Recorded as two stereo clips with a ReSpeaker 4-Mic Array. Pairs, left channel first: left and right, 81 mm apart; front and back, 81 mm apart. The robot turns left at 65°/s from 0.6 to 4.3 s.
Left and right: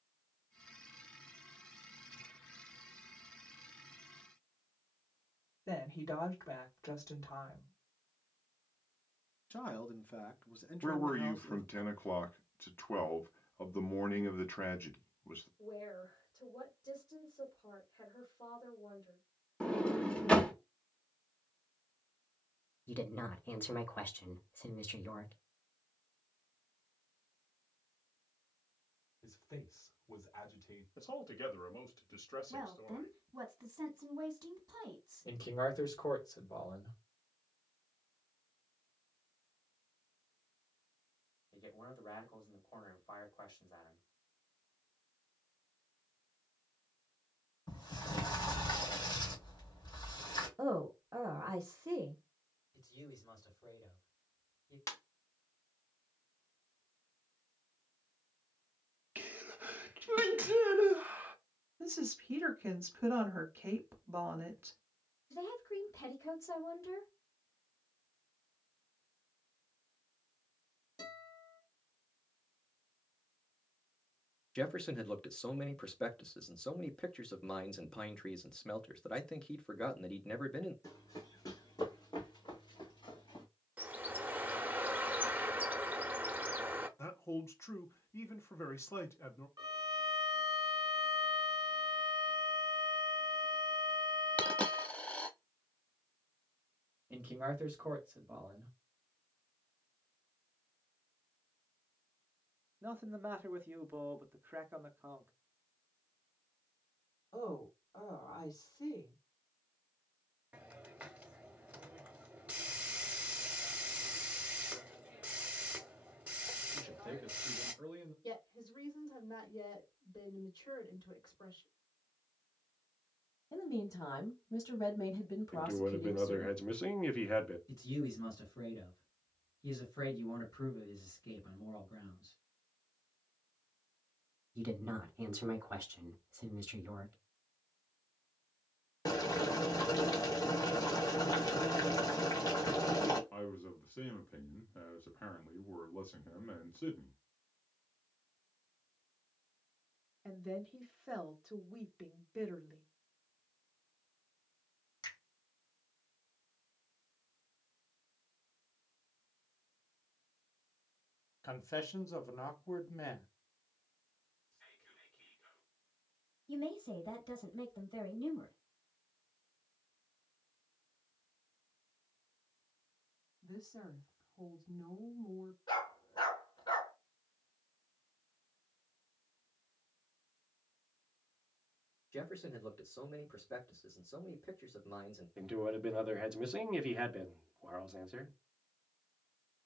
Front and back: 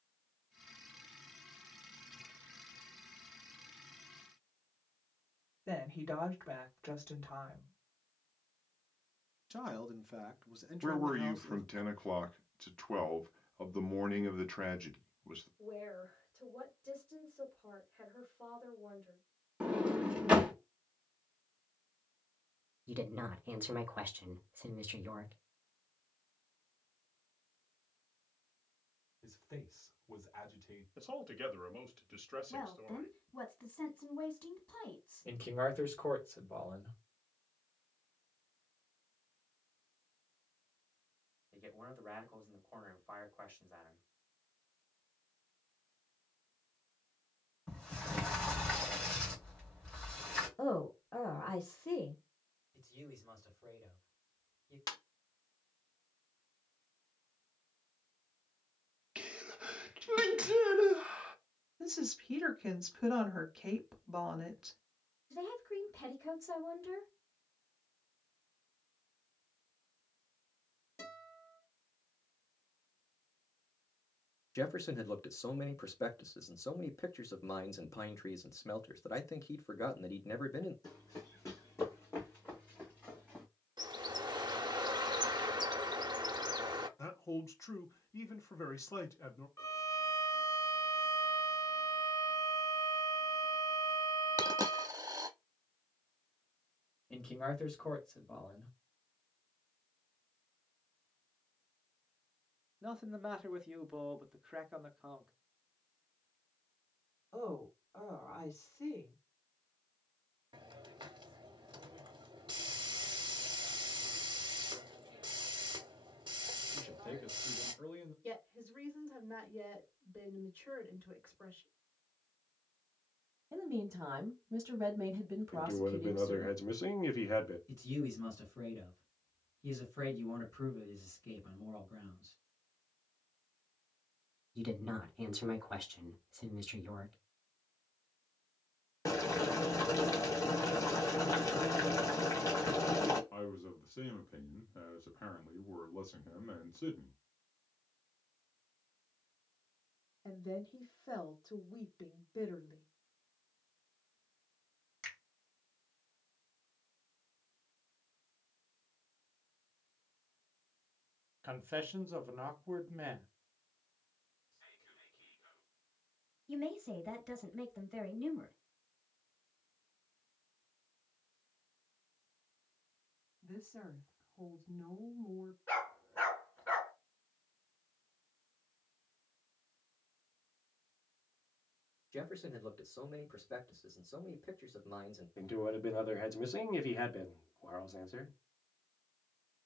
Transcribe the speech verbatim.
Then he dodged back just in time. Child, in fact, was entering Where were the you house from of... ten o'clock to twelve of the morning of the tragedy? Was Where, to what distance apart had her father wondered? You did not answer my question, said Mister York. His face was agitated. It's altogether a most distressing well, story. Well, then, what's the sense in wasting the plates? In King Arthur's court, said Balin. They get one of the radicals in the corner and fire questions at him. Oh, er, I see. It's you he's most afraid of. You... Missus Peterkins put on her cape bonnet. Do they have green petticoats, I wonder? Jefferson had looked at so many prospectuses and so many pictures of mines and pine trees and smelters that I think he'd forgotten that he'd never been in... That holds true even for very slight abnormal... In King Arthur's court, said Balin. Nothing the matter with you, Bo, but the crack on the conch. Oh, er, I see. We should take us to them early in the... Yet his reasons have not yet been matured into expression. In the meantime, Mister Redmayne had been prosecuting... There would have been other heads missing if he had been. It's you he's most afraid of. He is afraid you won't approve of his escape on moral grounds. You did not answer my question, said Mister York. I was of the same opinion, as apparently were Lessingham and Sidney. And then he fell to weeping bitterly. Confessions of an Awkward Man. You may say that doesn't make them very numerous. This earth holds no more... Jefferson had looked at so many prospectuses and so many pictures of mines and... There would have been other heads missing if he had been, Quarles answered.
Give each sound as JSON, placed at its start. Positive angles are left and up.
{"t": 5.7, "sound": "a woman speaking", "azimuth_deg": 55, "distance_m": 1.7}
{"t": 9.5, "sound": "a man speaking", "azimuth_deg": 100, "distance_m": 0.6}
{"t": 10.8, "sound": "a man speaking", "azimuth_deg": 70, "distance_m": 0.6}
{"t": 15.6, "sound": "a woman speaking", "azimuth_deg": 70, "distance_m": 1.9}
{"t": 19.6, "sound": "a sliding door", "azimuth_deg": 135, "distance_m": 0.8}
{"t": 22.9, "sound": "a woman speaking", "azimuth_deg": 135, "distance_m": 0.8}
{"t": 29.2, "sound": "a man speaking", "azimuth_deg": 45, "distance_m": 2.5}
{"t": 31.0, "sound": "a man speaking", "azimuth_deg": 85, "distance_m": 1.4}
{"t": 32.5, "sound": "a woman speaking", "azimuth_deg": -50, "distance_m": 1.2}
{"t": 35.2, "sound": "a man speaking", "azimuth_deg": 65, "distance_m": 1.5}
{"t": 41.5, "sound": "a man speaking", "azimuth_deg": 70, "distance_m": 2.5}
{"t": 47.7, "sound": "a sliding door", "azimuth_deg": 80, "distance_m": 2.0}
{"t": 50.6, "sound": "a woman speaking", "azimuth_deg": -50, "distance_m": 0.9}
{"t": 52.7, "sound": "a man speaking", "azimuth_deg": 50, "distance_m": 3.0}
{"t": 54.9, "sound": "a ringtone", "azimuth_deg": 40, "distance_m": 1.4}
{"t": 59.1, "sound": "a sneeze", "azimuth_deg": -125, "distance_m": 0.6}
{"t": 61.8, "sound": "a woman speaking", "azimuth_deg": -105, "distance_m": 1.1}
{"t": 65.3, "sound": "a woman speaking", "azimuth_deg": 45, "distance_m": 2.0}
{"t": 71.0, "sound": "a guitar", "azimuth_deg": 55, "distance_m": 2.5}
{"t": 74.5, "sound": "a man speaking", "azimuth_deg": 15, "distance_m": 0.7}
{"t": 80.8, "sound": "running footsteps", "azimuth_deg": 40, "distance_m": 2.5}
{"t": 83.8, "sound": "a bird", "azimuth_deg": -155, "distance_m": 0.5}
{"t": 87.0, "sound": "a man speaking", "azimuth_deg": 45, "distance_m": 0.9}
{"t": 89.6, "sound": "a violin", "azimuth_deg": -50, "distance_m": 0.5}
{"t": 94.4, "sound": "a dropped coin", "azimuth_deg": 160, "distance_m": 0.7}
{"t": 97.1, "sound": "a man speaking", "azimuth_deg": -65, "distance_m": 1.1}
{"t": 102.8, "sound": "a man speaking", "azimuth_deg": -110, "distance_m": 0.6}
{"t": 107.3, "sound": "a woman speaking", "azimuth_deg": 55, "distance_m": 2.5}
{"t": 110.5, "sound": "a hiss", "azimuth_deg": -160, "distance_m": 0.6}
{"t": 116.7, "sound": "a man speaking", "azimuth_deg": -30, "distance_m": 1.2}
{"t": 118.2, "sound": "a woman speaking", "azimuth_deg": 70, "distance_m": 2.5}
{"t": 123.5, "sound": "a woman speaking", "azimuth_deg": 110, "distance_m": 1.0}
{"t": 125.5, "sound": "a man speaking", "azimuth_deg": 15, "distance_m": 0.8}
{"t": 127.7, "sound": "a man speaking", "azimuth_deg": 40, "distance_m": 2.5}
{"t": 134.6, "sound": "a woman speaking", "azimuth_deg": -90, "distance_m": 1.2}
{"t": 139.1, "sound": "boiling", "azimuth_deg": 50, "distance_m": 1.1}
{"t": 143.3, "sound": "a man speaking", "azimuth_deg": 35, "distance_m": 1.1}
{"t": 150.2, "sound": "a woman speaking", "azimuth_deg": -10, "distance_m": 1.1}
{"t": 155.0, "sound": "a finger snap", "azimuth_deg": 80, "distance_m": 2.0}
{"t": 161.4, "sound": "a man speaking", "azimuth_deg": 125, "distance_m": 0.9}
{"t": 164.5, "sound": "whispering", "azimuth_deg": 10, "distance_m": 1.4}
{"t": 166.5, "sound": "a woman speaking", "azimuth_deg": 85, "distance_m": 3.0}
{"t": 173.4, "sound": "a woman speaking", "azimuth_deg": 60, "distance_m": 3.0}
{"t": 175.7, "sound": "a dog barking", "azimuth_deg": 65, "distance_m": 2.5}
{"t": 182.1, "sound": "a man speaking", "azimuth_deg": 45, "distance_m": 1.7}
{"t": 185.4, "sound": "a man speaking", "azimuth_deg": -10, "distance_m": 0.8}